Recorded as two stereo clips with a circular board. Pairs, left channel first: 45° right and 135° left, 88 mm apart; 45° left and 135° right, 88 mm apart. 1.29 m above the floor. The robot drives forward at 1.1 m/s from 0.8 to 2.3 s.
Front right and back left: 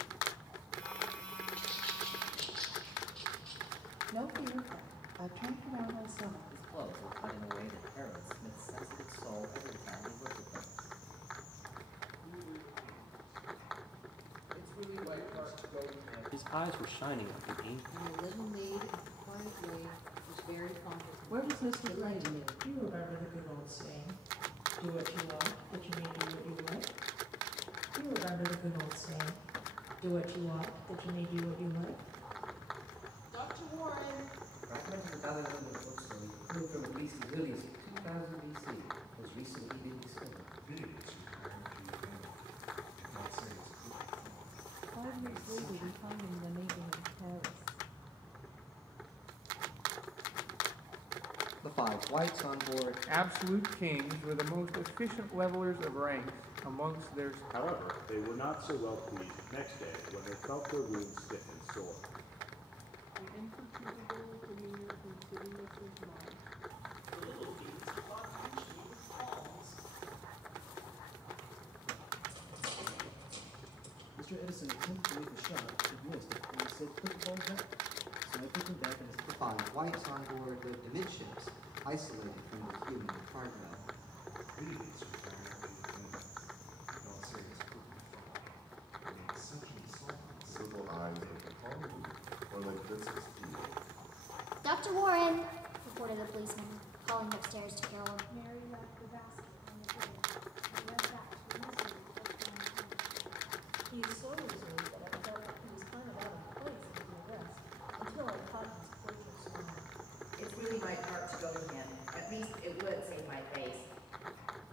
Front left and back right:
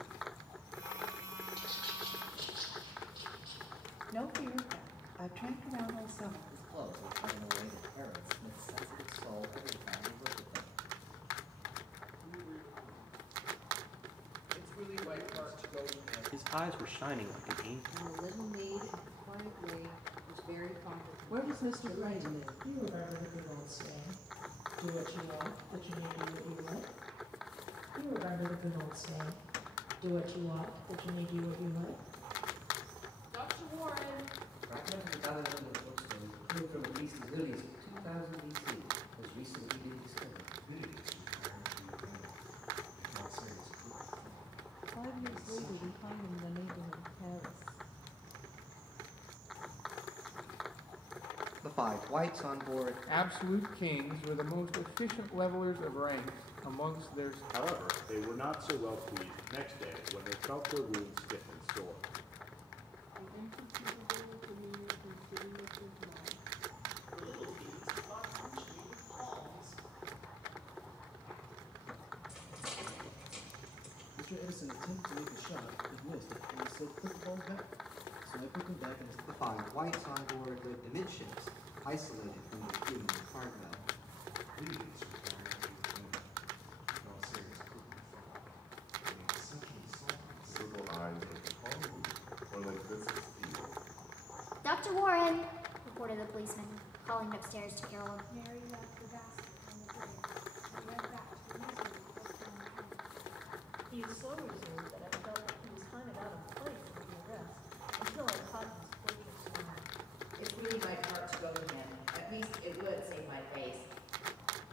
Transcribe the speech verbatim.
No fear. I've tracked around myself. His clothes were thrown away to Aaron Smith sensitive soul every time he looked at them. It's really white heart to go with. His eyes were shining like an angel. And the little maid, in a quiet way, was very fond of him. Where was Mister Gray? You remember the good old saying, do what you want, but you may do what you like. You remember the good old saying, do what you want, but you may do what you like. Doctor Warren! Fragmented gathered in the bookstore, came from at least as early as two thousand B C, was recently been discovered. Really? Five years later, we find him in the neighborhood of Paris. The five whites on board. Absolute kings were the most efficient levelers of ranks amongst their... However, they were not so well pleased next day when they felt their wounds stiff and sore. The inconceivable demeanor considering of his mind. The little kids thought usually with palms. Mister Edison attempted to make a shot, but missed it, and he said, put the ball back. So I put them back in his... The five whites on board lived amidships, isolated from the human cargo. Please retire to the window. In all serious proof. They made such an assault. Silver eyes of the palm, or like Princess Steel. Doctor Warren, reported the policeman, calling upstairs to Carol. Mary left the basket on the table and went back to the message just on the phone. He is so reserved that I felt like he was kind of out of place with the arrest until I caught his flaky smile. It really might hurt to go to him. At least it would save my face.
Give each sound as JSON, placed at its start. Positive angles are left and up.
{"t": 1.6, "sound": "a bird", "azimuth_deg": -115, "distance_m": 3.0}
{"t": 4.1, "sound": "a woman speaking", "azimuth_deg": 120, "distance_m": 2.0}
{"t": 6.5, "sound": "a man speaking", "azimuth_deg": -110, "distance_m": 1.3}
{"t": 12.2, "sound": "a man speaking", "azimuth_deg": -65, "distance_m": 3.5}
{"t": 14.5, "sound": "a woman speaking", "azimuth_deg": 140, "distance_m": 2.5}
{"t": 16.3, "sound": "a man speaking", "azimuth_deg": -60, "distance_m": 0.8}
{"t": 17.9, "sound": "a woman speaking", "azimuth_deg": -80, "distance_m": 1.4}
{"t": 21.3, "sound": "a woman speaking", "azimuth_deg": -175, "distance_m": 0.9}
{"t": 22.6, "sound": "a woman speaking", "azimuth_deg": -120, "distance_m": 7.0}
{"t": 28.0, "sound": "a woman speaking", "azimuth_deg": -105, "distance_m": 3.0}
{"t": 33.3, "sound": "a woman speaking", "azimuth_deg": -70, "distance_m": 3.5}
{"t": 34.7, "sound": "a man speaking", "azimuth_deg": -170, "distance_m": 4.0}
{"t": 40.6, "sound": "a man speaking", "azimuth_deg": -110, "distance_m": 6.0}
{"t": 45.0, "sound": "a woman speaking", "azimuth_deg": 100, "distance_m": 0.7}
{"t": 51.6, "sound": "a man speaking", "azimuth_deg": -60, "distance_m": 0.9}
{"t": 53.1, "sound": "a man speaking", "azimuth_deg": 75, "distance_m": 0.8}
{"t": 57.5, "sound": "a man speaking", "azimuth_deg": -55, "distance_m": 0.8}
{"t": 63.2, "sound": "a woman speaking", "azimuth_deg": -140, "distance_m": 1.1}
{"t": 67.2, "sound": "a man speaking", "azimuth_deg": -55, "distance_m": 8.0}
{"t": 72.3, "sound": "a rattle", "azimuth_deg": 145, "distance_m": 3.0}
{"t": 74.2, "sound": "a man speaking", "azimuth_deg": 5, "distance_m": 1.1}
{"t": 79.3, "sound": "a man speaking", "azimuth_deg": 100, "distance_m": 2.0}
{"t": 84.6, "sound": "a man speaking", "azimuth_deg": -90, "distance_m": 3.0}
{"t": 90.5, "sound": "a man speaking", "azimuth_deg": 110, "distance_m": 2.5}
{"t": 94.6, "sound": "a woman speaking", "azimuth_deg": 115, "distance_m": 1.1}
{"t": 98.3, "sound": "a woman speaking", "azimuth_deg": -50, "distance_m": 6.0}
{"t": 103.9, "sound": "a woman speaking", "azimuth_deg": 150, "distance_m": 4.0}
{"t": 110.4, "sound": "a woman speaking", "azimuth_deg": -110, "distance_m": 5.5}